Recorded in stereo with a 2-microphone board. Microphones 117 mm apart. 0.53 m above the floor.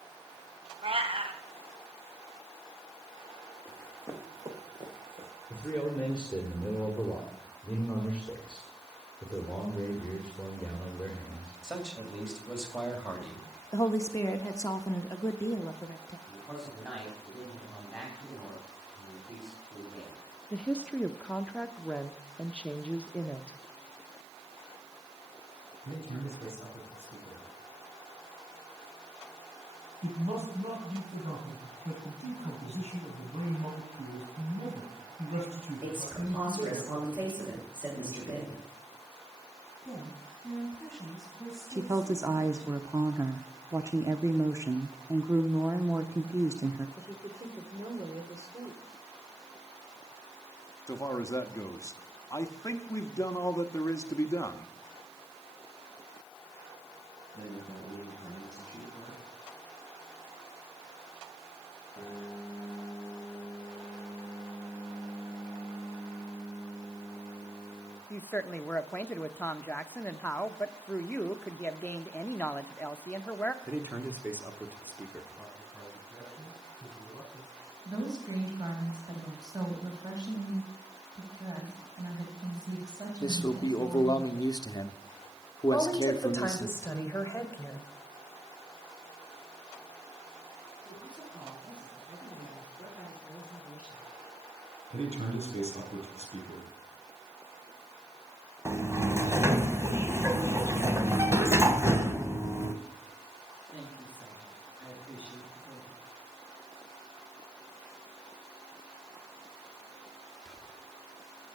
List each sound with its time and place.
0.8 s a cat meowing: 55° right (ahead or behind), 1.2 m
3.6 s running footsteps: 15° right (ahead or behind), 3 m; by 5.3 s 55° right (ahead or behind), 2 m
5.5 s a man speaking: 10° left (ahead or behind), 2 m
11.6 s a man speaking: 5° right (ahead or behind), 3 m
13.7 s a woman speaking: 25° left (ahead or behind), 0.7 m
16.3 s a man speaking: centre (ahead or behind), 3 m
20.5 s a woman speaking: 10° left (ahead or behind), 0.6 m
25.8 s a man speaking: 55° right (ahead or behind), 4.5 m
30.0 s a man speaking: 65° right (ahead or behind), 3.5 m
35.8 s a woman speaking: 20° right (ahead or behind), 8.5 m
39.9 s a woman speaking: centre (ahead or behind), 4.5 m
41.7 s a woman speaking: 25° right (ahead or behind), 0.7 m
47.0 s a woman speaking: 30° right (ahead or behind), 1.6 m
50.9 s a man speaking: 25° left (ahead or behind), 0.9 m
57.3 s a man speaking: 40° right (ahead or behind), 4.5 m
62.0 s a piano: 10° left (ahead or behind), 7.5 m
68.1 s a woman speaking: 15° left (ahead or behind), 0.6 m
73.6 s a man speaking: 20° right (ahead or behind), 1.3 m
75.4 s a man speaking: centre (ahead or behind), 5.5 m
77.8 s a woman speaking: 35° right (ahead or behind), 4 m
83.2 s a man speaking: 35° left (ahead or behind), 0.9 m
85.7 s a woman speaking: 25° left (ahead or behind), 1.7 m
90.8 s a man speaking: 15° right (ahead or behind), 7 m
94.9 s a man speaking: 65° right (ahead or behind), 4 m
98.7 s a sliding door: 25° right (ahead or behind), 1.0 m
103.7 s a woman speaking: 15° right (ahead or behind), 6.5 m
110.5 s whispering: centre (ahead or behind), 1.9 m